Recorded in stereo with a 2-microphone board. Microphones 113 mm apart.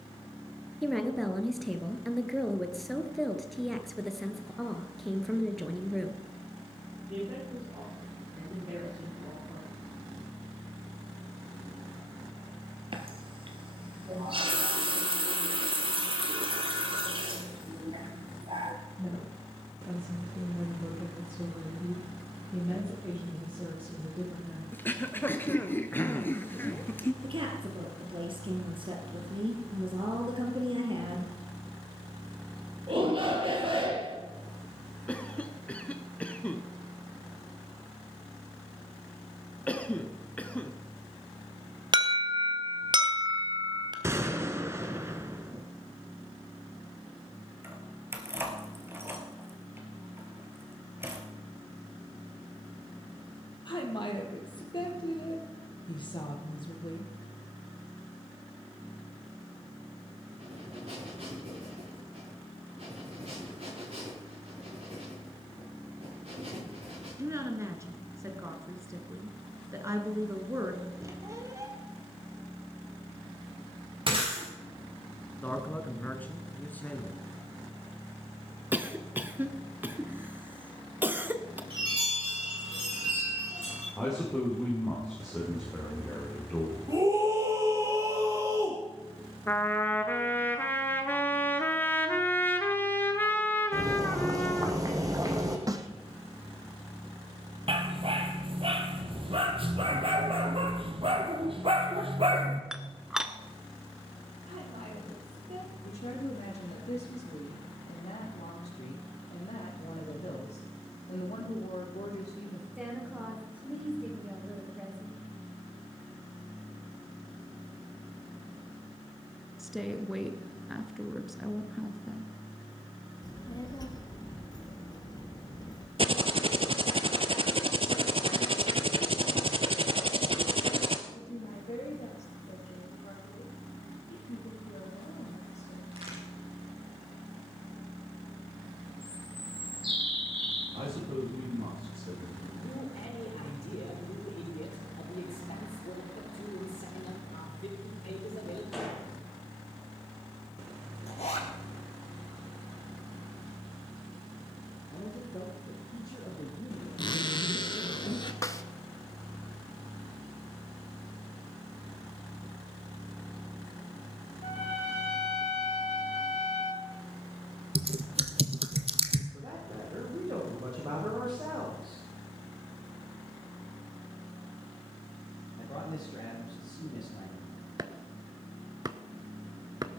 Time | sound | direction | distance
0.8 | a woman speaking | centre (ahead or behind) | 1.6 m
7.1 | a man speaking | 35° right (ahead or behind) | 9.5 m
12.9 | a running tap | 50° right (ahead or behind) | 1.9 m
19.0 | a woman speaking | 15° right (ahead or behind) | 3.5 m
24.7 | throat clearing | 20° left (ahead or behind) | 1.0 m
27.2 | a woman speaking | 50° right (ahead or behind) | 2.5 m
32.9 | a shout | 50° right (ahead or behind) | 2.5 m
35.1 | a cough | 10° left (ahead or behind) | 1.2 m
41.9 | an alarm | 40° right (ahead or behind) | 1.4 m
44.0 | a gunshot | 25° right (ahead or behind) | 1.1 m
47.6 | keys jangling | 20° right (ahead or behind) | 2 m
53.6 | a woman speaking | 45° left (ahead or behind) | 3.5 m
60.3 | breathing | 65° right (ahead or behind) | 9.5 m
67.2 | a woman speaking | 25° right (ahead or behind) | 2.0 m
71.0 | a squeak | 25° right (ahead or behind) | 1.9 m
74.1 | breaking glass | 50° right (ahead or behind) | 7 m
75.4 | a man speaking | 15° left (ahead or behind) | 1.6 m
78.7 | a cough | 15° right (ahead or behind) | 1.1 m
81.7 | a chime | 45° right (ahead or behind) | 8 m
84.0 | a man speaking | 5° right (ahead or behind) | 4.5 m
86.9 | a scream | 30° right (ahead or behind) | 4.5 m
89.5 | a trumpet | 20° left (ahead or behind) | 1.3 m
93.7 | boiling | 30° right (ahead or behind) | 2.5 m
95.7 | a snare drum | 30° right (ahead or behind) | 1.0 m
97.7 | a dog barking | 50° right (ahead or behind) | 1.4 m
102.7 | dishes clattering | 5° right (ahead or behind) | 0.9 m
104.5 | a woman speaking | 75° right (ahead or behind) | 9 m
105.8 | a woman speaking | 70° left (ahead or behind) | 6.5 m
112.8 | a woman speaking | 15° right (ahead or behind) | 6.5 m
119.6 | a woman speaking | centre (ahead or behind) | 1.3 m
123.2 | a child speaking | 35° left (ahead or behind) | 2 m
126.0 | typing on a keyboard | 55° right (ahead or behind) | 0.9 m
131.1 | a woman speaking | 70° left (ahead or behind) | 4.5 m
135.9 | a crack | 55° right (ahead or behind) | 4 m
139.0 | a bird | 45° right (ahead or behind) | 7.5 m
140.7 | a man speaking | 60° right (ahead or behind) | 8.5 m
142.4 | a man speaking | 80° left | 7 m
148.7 | a gunshot | centre (ahead or behind) | 4 m
151.1 | a zipper | 70° left (ahead or behind) | 3.5 m
154.9 | a man speaking | 35° left (ahead or behind) | 2 m
157.0 | a zipper | 45° left (ahead or behind) | 1.2 m
158.4 | a snare drum | 30° left (ahead or behind) | 0.7 m
164.4 | a trumpet | 70° left (ahead or behind) | 3.5 m
167.8 | typing on a keyboard | 60° right (ahead or behind) | 0.8 m
169.3 | a man speaking | 40° right (ahead or behind) | 4 m
175.6 | a man speaking | 35° left (ahead or behind) | 4 m
177.8 | chopping | 35° right (ahead or behind) | 0.7 m